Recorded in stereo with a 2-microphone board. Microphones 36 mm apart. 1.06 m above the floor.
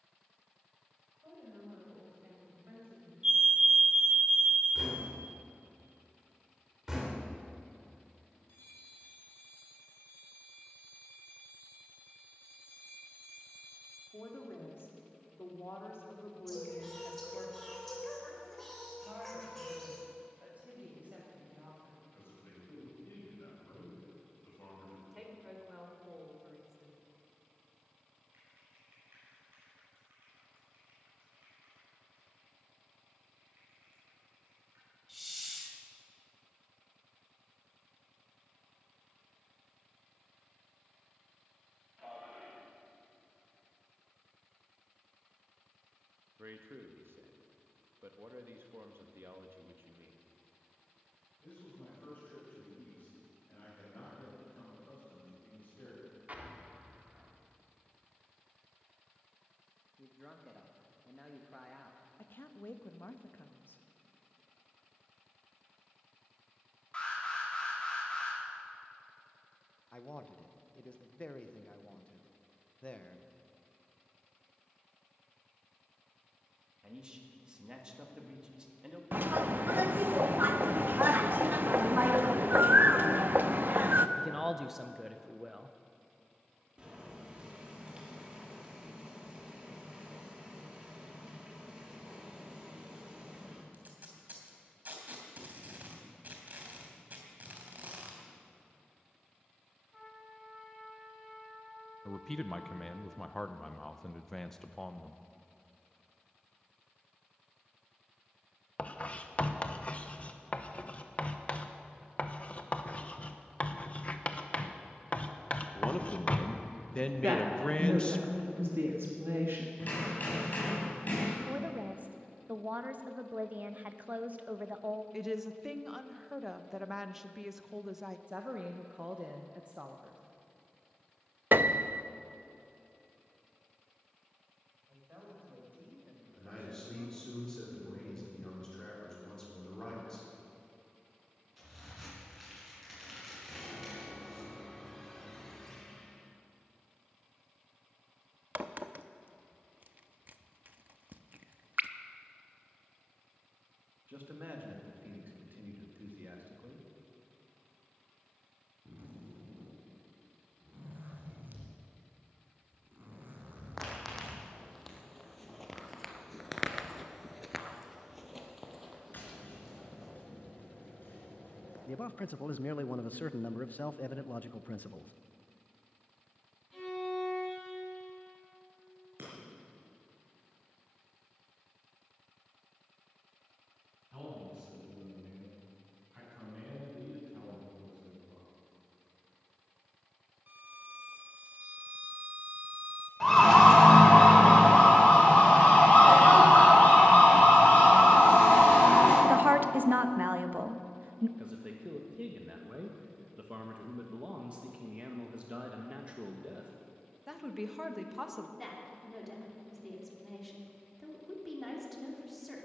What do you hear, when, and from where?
1.1 s a woman speaking: 70° right (ahead or behind), 6.5 m
3.2 s a fire alarm: 20° right (ahead or behind), 4 m
4.8 s knocking: 15° right (ahead or behind), 3 m
8.5 s a bell: 85° left, 6.5 m
14.1 s a woman speaking: 85° left, 2.5 m
16.5 s singing: 5° left (ahead or behind), 3.5 m
19.0 s a woman speaking: 40° right (ahead or behind), 5.5 m
22.1 s a man speaking: 85° left, 6 m
25.1 s a woman speaking: 10° right (ahead or behind), 3 m
28.3 s typing on a keyboard: 85° right, 6 m
35.1 s a hiss: centre (ahead or behind), 2 m
42.0 s a man speaking: 15° right (ahead or behind), 6.5 m
46.4 s a man speaking: 80° right, 1.1 m
51.4 s a man speaking: 50° left (ahead or behind), 6.5 m
56.3 s an explosion: 40° right (ahead or behind), 1.8 m
60.0 s a man speaking: centre (ahead or behind), 1.1 m
62.2 s a woman speaking: 60° left (ahead or behind), 0.9 m
66.9 s an alarm: 30° left (ahead or behind), 4 m
69.9 s a man speaking: 30° left (ahead or behind), 0.8 m
76.8 s a man speaking: 20° right (ahead or behind), 2.0 m
79.1 s a bird: 55° right (ahead or behind), 0.6 m
84.2 s a man speaking: 10° right (ahead or behind), 0.5 m
86.8 s boiling: 25° right (ahead or behind), 3 m
93.7 s tape being pulled: 50° right (ahead or behind), 2.5 m
99.9 s a trumpet: 10° right (ahead or behind), 7 m
102.0 s a man speaking: 10° left (ahead or behind), 0.5 m
108.8 s writing: 35° left (ahead or behind), 0.9 m
115.8 s a man speaking: 25° left (ahead or behind), 1.0 m
117.2 s a woman speaking: 80° right, 1.4 m
119.8 s hammering: 50° left (ahead or behind), 5 m
121.5 s a woman speaking: 45° right (ahead or behind), 0.9 m
125.1 s a woman speaking: 10° right (ahead or behind), 0.7 m
128.3 s a woman speaking: 35° right (ahead or behind), 0.9 m
131.5 s a piano: 60° right (ahead or behind), 0.5 m
134.9 s a man speaking: 60° right (ahead or behind), 4.5 m
136.3 s a man speaking: 15° left (ahead or behind), 3.5 m
141.6 s a crack: centre (ahead or behind), 6.5 m
143.5 s a chime: 10° left (ahead or behind), 2 m
148.6 s a crack: 50° right (ahead or behind), 0.6 m
154.1 s a man speaking: 55° right (ahead or behind), 1.9 m
158.8 s a zipper: 55° right (ahead or behind), 2 m
163.8 s footsteps: 5° left (ahead or behind), 3.5 m; by 170.1 s 5° right (ahead or behind), 3.5 m
169.1 s tapping: 55° left (ahead or behind), 4 m
171.9 s a man speaking: 45° left (ahead or behind), 0.5 m
176.7 s a violin: 5° left (ahead or behind), 6 m
179.2 s breaking glass: 80° right, 5.5 m
184.1 s a man speaking: 35° right (ahead or behind), 6.5 m
190.5 s a violin: 45° right (ahead or behind), 0.6 m
193.2 s a siren: 10° left (ahead or behind), 3.5 m; by 199.1 s 60° left (ahead or behind), 7 m
199.2 s a woman speaking: 55° right (ahead or behind), 0.7 m
201.4 s a man speaking: 35° right (ahead or behind), 1.2 m
207.3 s a woman speaking: 10° right (ahead or behind), 1.3 m
208.6 s a woman speaking: centre (ahead or behind), 3 m